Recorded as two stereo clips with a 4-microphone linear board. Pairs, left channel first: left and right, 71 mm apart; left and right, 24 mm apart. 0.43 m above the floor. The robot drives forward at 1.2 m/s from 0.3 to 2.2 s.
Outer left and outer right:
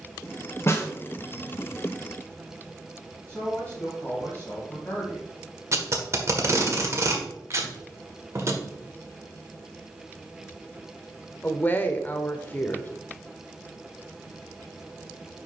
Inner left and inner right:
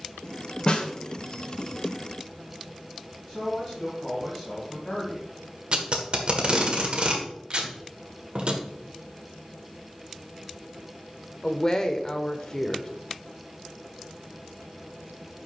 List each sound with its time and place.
0.7 s a snare drum: 40° left (ahead or behind), 1.4 m
3.3 s a man speaking: 25° left (ahead or behind), 2.5 m
5.7 s tape being pulled: 40° right (ahead or behind), 1.4 m
11.4 s a woman speaking: 25° left (ahead or behind), 1.0 m